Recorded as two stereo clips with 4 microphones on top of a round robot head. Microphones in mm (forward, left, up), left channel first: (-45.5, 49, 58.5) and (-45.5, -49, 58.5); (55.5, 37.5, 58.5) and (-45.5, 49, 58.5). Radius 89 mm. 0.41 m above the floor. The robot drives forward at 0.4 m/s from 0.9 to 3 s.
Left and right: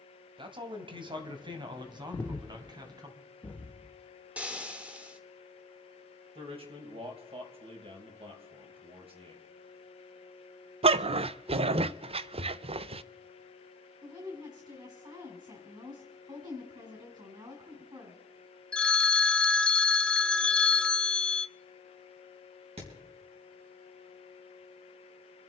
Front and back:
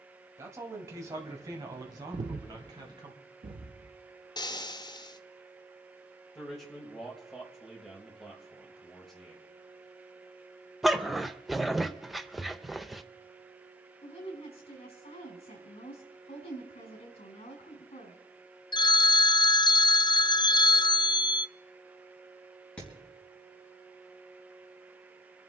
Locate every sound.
0.4 s a man speaking: 120° right, 2.5 m; by 3.1 s 135° right, 3 m
2.1 s breathing: 155° left, 0.9 m; by 4.0 s 165° left, 1.1 m
4.4 s frying: 20° right, 1.2 m
6.3 s a man speaking: 95° right, 3.5 m
10.8 s a dog barking: 95° right, 0.5 m
14.0 s a woman speaking: 40° right, 5 m
18.7 s a phone ringing: 10° left, 0.5 m
22.8 s hammering: 85° right, 4.5 m